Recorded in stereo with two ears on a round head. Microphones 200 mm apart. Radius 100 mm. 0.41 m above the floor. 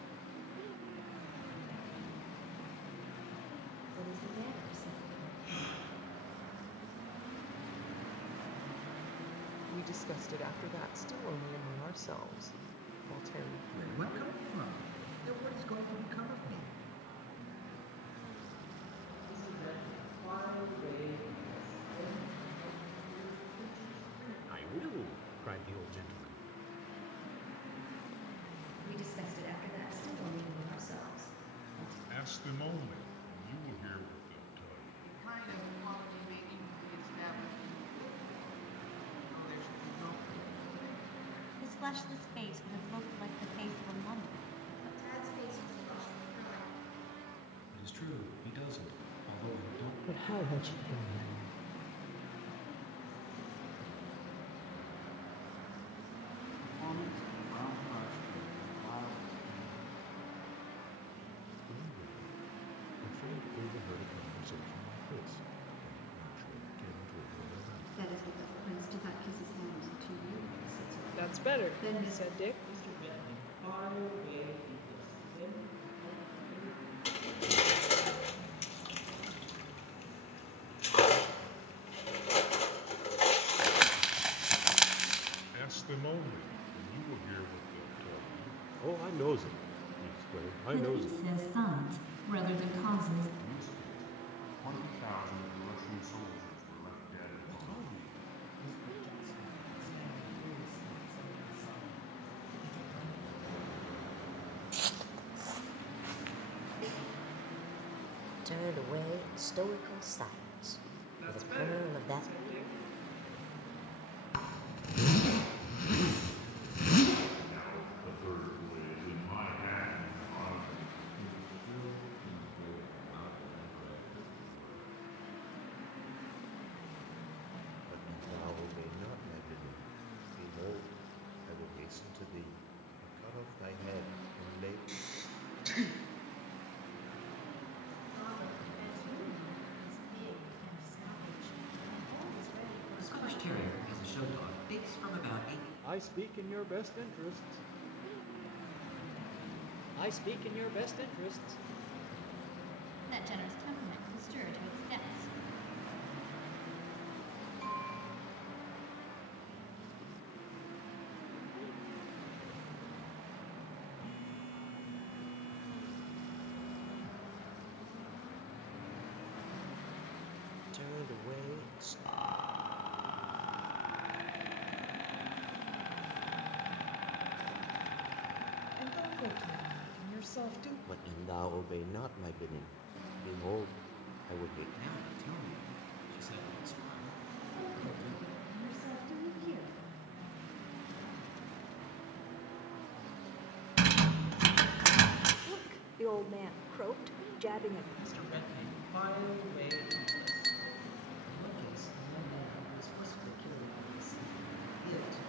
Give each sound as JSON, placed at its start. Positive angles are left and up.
{"t": 4.0, "sound": "a woman speaking", "side_deg": -25, "distance_m": 1.6}
{"t": 5.4, "sound": "a gasp", "side_deg": 45, "distance_m": 9.0}
{"t": 9.7, "sound": "a woman speaking", "side_deg": 15, "distance_m": 1.0}
{"t": 13.7, "sound": "a man speaking", "side_deg": -55, "distance_m": 3.5}
{"t": 19.3, "sound": "a woman speaking", "side_deg": 15, "distance_m": 9.0}
{"t": 24.5, "sound": "a man speaking", "side_deg": -5, "distance_m": 0.9}
{"t": 28.8, "sound": "a woman speaking", "side_deg": -10, "distance_m": 8.5}
{"t": 32.1, "sound": "a man speaking", "side_deg": 45, "distance_m": 2.0}
{"t": 35.0, "sound": "a man speaking", "side_deg": 70, "distance_m": 3.0}
{"t": 41.6, "sound": "a woman speaking", "side_deg": 5, "distance_m": 2.5}
{"t": 45.0, "sound": "a woman speaking", "side_deg": 50, "distance_m": 7.0}
{"t": 47.7, "sound": "a man speaking", "side_deg": 55, "distance_m": 3.0}
{"t": 50.1, "sound": "a man speaking", "side_deg": 20, "distance_m": 1.2}
{"t": 56.5, "sound": "a man speaking", "side_deg": 20, "distance_m": 2.5}
{"t": 61.7, "sound": "a man speaking", "side_deg": -40, "distance_m": 1.1}
{"t": 68.0, "sound": "a woman speaking", "side_deg": 5, "distance_m": 5.5}
{"t": 71.2, "sound": "a woman speaking", "side_deg": 30, "distance_m": 0.8}
{"t": 72.7, "sound": "a woman speaking", "side_deg": -25, "distance_m": 9.5}
{"t": 77.0, "sound": "cutlery clinking", "side_deg": 25, "distance_m": 0.6}
{"t": 83.6, "sound": "crumpling", "side_deg": -5, "distance_m": 1.4}
{"t": 85.5, "sound": "a man speaking", "side_deg": 40, "distance_m": 1.5}
{"t": 88.8, "sound": "a man speaking", "side_deg": 0, "distance_m": 0.8}
{"t": 90.7, "sound": "a woman speaking", "side_deg": -60, "distance_m": 4.5}
{"t": 93.4, "sound": "a man speaking", "side_deg": 15, "distance_m": 3.0}
{"t": 97.5, "sound": "a man speaking", "side_deg": 25, "distance_m": 2.0}
{"t": 103.2, "sound": "an explosion", "side_deg": 15, "distance_m": 6.5}
{"t": 104.7, "sound": "footsteps", "side_deg": -50, "distance_m": 0.6}
{"t": 106.8, "sound": "a snare drum", "side_deg": -35, "distance_m": 6.0}
{"t": 108.5, "sound": "a woman speaking", "side_deg": -20, "distance_m": 1.3}
{"t": 111.2, "sound": "a woman speaking", "side_deg": -45, "distance_m": 4.0}
{"t": 114.3, "sound": "a zipper", "side_deg": 40, "distance_m": 2.0}
{"t": 117.4, "sound": "a man speaking", "side_deg": 20, "distance_m": 5.0}
{"t": 121.1, "sound": "a man speaking", "side_deg": 75, "distance_m": 3.5}
{"t": 127.9, "sound": "a man speaking", "side_deg": -40, "distance_m": 1.8}
{"t": 134.9, "sound": "breathing", "side_deg": -5, "distance_m": 3.5}
{"t": 138.1, "sound": "a woman speaking", "side_deg": -60, "distance_m": 2.5}
{"t": 143.0, "sound": "a man speaking", "side_deg": 75, "distance_m": 5.0}
{"t": 145.8, "sound": "a man speaking", "side_deg": -15, "distance_m": 0.8}
{"t": 149.9, "sound": "a man speaking", "side_deg": 35, "distance_m": 1.2}
{"t": 153.1, "sound": "a woman speaking", "side_deg": -30, "distance_m": 3.0}
{"t": 157.6, "sound": "dishes clattering", "side_deg": 0, "distance_m": 7.5}
{"t": 164.0, "sound": "a phone buzzing", "side_deg": 40, "distance_m": 1.7}
{"t": 170.7, "sound": "a woman speaking", "side_deg": -25, "distance_m": 0.9}
{"t": 172.1, "sound": "a rattle", "side_deg": 40, "distance_m": 3.0}
{"t": 178.8, "sound": "a woman speaking", "side_deg": 40, "distance_m": 1.6}
{"t": 180.9, "sound": "a man speaking", "side_deg": 20, "distance_m": 0.9}
{"t": 184.8, "sound": "a man speaking", "side_deg": -45, "distance_m": 4.0}
{"t": 187.4, "sound": "a woman speaking", "side_deg": -40, "distance_m": 3.5}
{"t": 193.8, "sound": "a rattle", "side_deg": -80, "distance_m": 1.1}
{"t": 195.5, "sound": "a woman speaking", "side_deg": -5, "distance_m": 1.1}
{"t": 198.0, "sound": "a woman speaking", "side_deg": 55, "distance_m": 2.5}
{"t": 199.7, "sound": "a clink", "side_deg": 0, "distance_m": 2.0}
{"t": 201.3, "sound": "a man speaking", "side_deg": 75, "distance_m": 5.5}